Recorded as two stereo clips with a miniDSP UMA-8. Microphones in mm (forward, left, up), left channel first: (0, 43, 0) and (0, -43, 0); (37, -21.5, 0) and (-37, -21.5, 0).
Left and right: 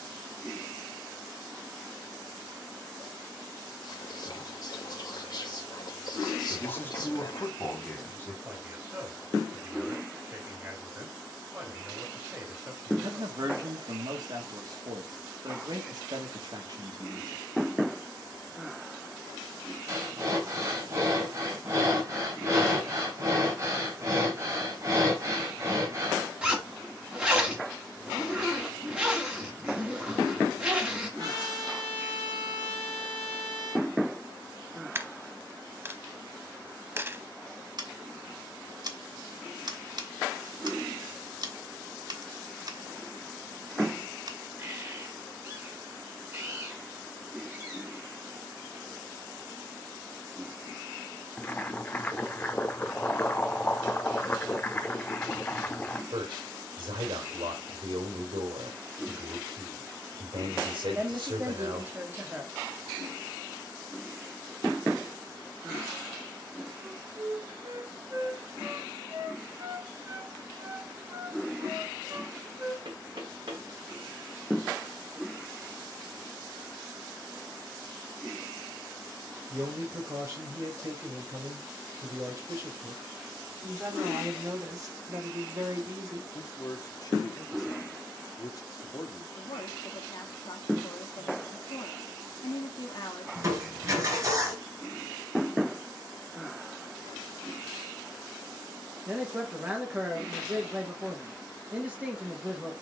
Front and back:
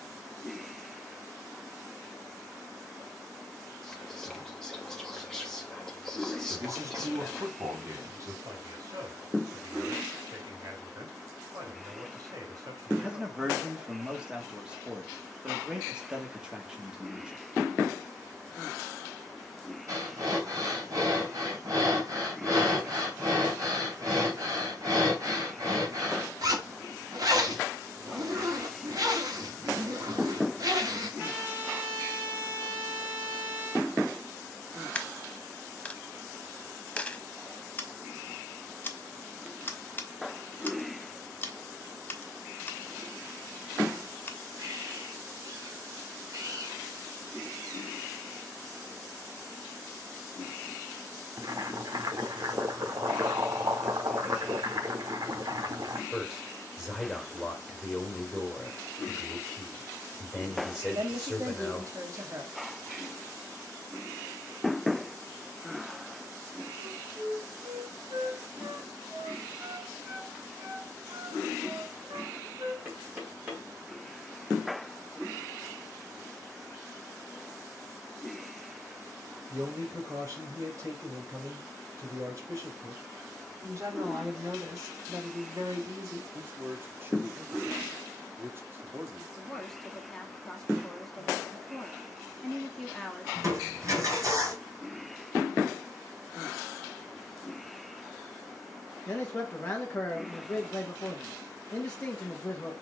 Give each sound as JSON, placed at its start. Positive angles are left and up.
{"t": 3.8, "sound": "whispering", "azimuth_deg": 85, "distance_m": 0.7}
{"t": 6.5, "sound": "a man speaking", "azimuth_deg": 150, "distance_m": 2.0}
{"t": 8.4, "sound": "a man speaking", "azimuth_deg": -155, "distance_m": 3.0}
{"t": 13.0, "sound": "a man speaking", "azimuth_deg": -105, "distance_m": 1.8}
{"t": 19.9, "sound": "breathing", "azimuth_deg": -140, "distance_m": 3.5}
{"t": 26.4, "sound": "a zipper", "azimuth_deg": -165, "distance_m": 1.9}
{"t": 31.2, "sound": "a trumpet", "azimuth_deg": -120, "distance_m": 2.5}
{"t": 35.0, "sound": "a dropped coin", "azimuth_deg": -55, "distance_m": 0.7}
{"t": 37.8, "sound": "scissors", "azimuth_deg": -60, "distance_m": 1.2}
{"t": 44.6, "sound": "a bird", "azimuth_deg": -150, "distance_m": 2.5}
{"t": 51.4, "sound": "boiling", "azimuth_deg": 160, "distance_m": 0.7}
{"t": 56.1, "sound": "a man speaking", "azimuth_deg": -95, "distance_m": 3.0}
{"t": 60.9, "sound": "a woman speaking", "azimuth_deg": -150, "distance_m": 1.5}
{"t": 66.8, "sound": "a flute", "azimuth_deg": -140, "distance_m": 3.5}
{"t": 72.8, "sound": "knocking", "azimuth_deg": -115, "distance_m": 3.5}
{"t": 79.5, "sound": "a man speaking", "azimuth_deg": -140, "distance_m": 4.5}
{"t": 83.6, "sound": "a woman speaking", "azimuth_deg": -135, "distance_m": 3.0}
{"t": 86.3, "sound": "a man speaking", "azimuth_deg": 125, "distance_m": 1.2}
{"t": 89.4, "sound": "a woman speaking", "azimuth_deg": 85, "distance_m": 1.5}
{"t": 93.3, "sound": "crushing", "azimuth_deg": -140, "distance_m": 4.5}
{"t": 99.1, "sound": "a man speaking", "azimuth_deg": -40, "distance_m": 1.1}